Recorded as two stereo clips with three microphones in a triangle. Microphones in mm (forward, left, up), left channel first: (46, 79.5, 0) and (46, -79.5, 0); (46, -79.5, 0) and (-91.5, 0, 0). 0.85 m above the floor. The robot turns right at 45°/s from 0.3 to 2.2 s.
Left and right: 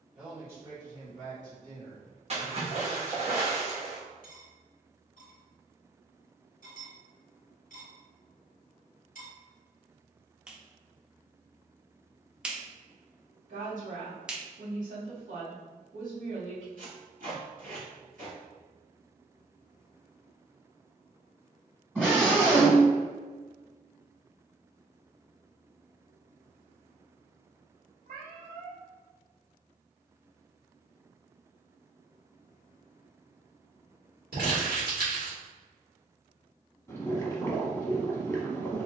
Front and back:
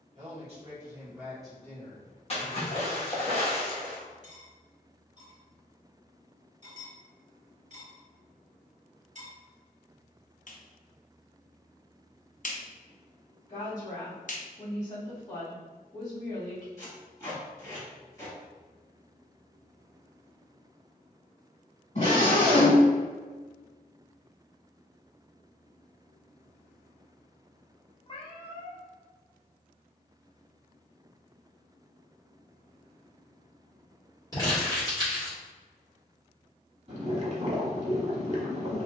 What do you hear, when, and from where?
0.1 s a man speaking: 170° right, 1.8 m; by 3.3 s 85° right, 1.8 m
2.3 s a splash: 65° right, 1.4 m
4.2 s cutlery clinking: 115° left, 0.9 m
10.5 s a clap: 5° right, 0.6 m
13.5 s a woman speaking: 85° right, 1.8 m
16.8 s tape being pulled: 100° right, 1.9 m
21.9 s a scream: 5° right, 1.4 m
28.1 s a cat meowing: 85° right, 0.9 m
34.3 s crumpling: 95° right, 2.0 m
36.9 s boiling: 155° left, 0.9 m